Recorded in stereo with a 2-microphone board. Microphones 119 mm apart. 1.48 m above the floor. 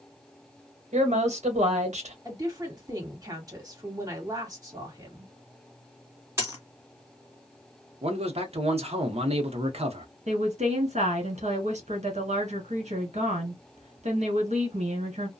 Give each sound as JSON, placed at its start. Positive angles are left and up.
{"t": 0.9, "sound": "a woman speaking", "side_deg": -80, "distance_m": 1.0}
{"t": 2.2, "sound": "a woman speaking", "side_deg": -30, "distance_m": 1.4}
{"t": 6.4, "sound": "a dropped coin", "side_deg": -25, "distance_m": 1.9}
{"t": 8.0, "sound": "a man speaking", "side_deg": -60, "distance_m": 0.8}
{"t": 10.3, "sound": "a woman speaking", "side_deg": -75, "distance_m": 1.2}